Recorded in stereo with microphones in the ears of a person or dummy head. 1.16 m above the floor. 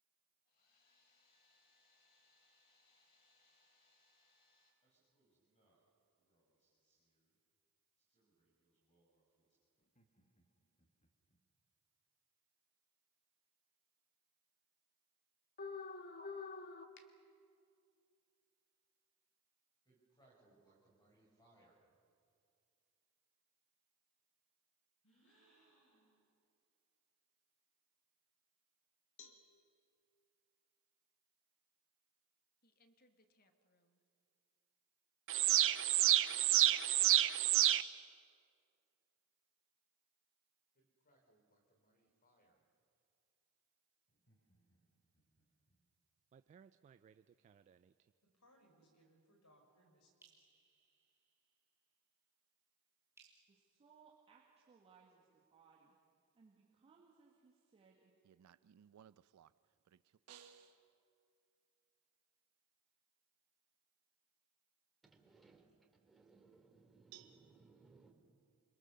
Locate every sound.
0.5 s a hair dryer: 45° left (ahead or behind), 6.5 m
4.8 s a man speaking: 30° left (ahead or behind), 7 m
9.8 s laughter: 35° left (ahead or behind), 1.6 m
15.6 s an alarm: 50° left (ahead or behind), 1.1 m
17.0 s a finger snap: 65° left (ahead or behind), 2 m
19.9 s a man speaking: 20° left (ahead or behind), 7.5 m
25.0 s a gasp: 65° left (ahead or behind), 7.5 m
29.2 s a cowbell: 60° left (ahead or behind), 1.5 m
32.6 s a woman speaking: 45° left (ahead or behind), 2.0 m
35.3 s an alarm: 55° right (ahead or behind), 0.7 m
40.8 s a man speaking: 45° left (ahead or behind), 3.5 m
44.1 s laughter: 55° left (ahead or behind), 5 m
46.3 s a man speaking: 35° right (ahead or behind), 0.6 m
48.2 s a woman speaking: 75° left (ahead or behind), 5 m
50.2 s dripping: 10° right (ahead or behind), 3 m
53.5 s a woman speaking: 25° right (ahead or behind), 2 m
58.2 s a man speaking: 75° right (ahead or behind), 0.7 m
60.3 s a snare drum: 75° right (ahead or behind), 2 m
65.0 s a sliding door: centre (ahead or behind), 2.5 m
67.1 s a cowbell: 65° right (ahead or behind), 1.3 m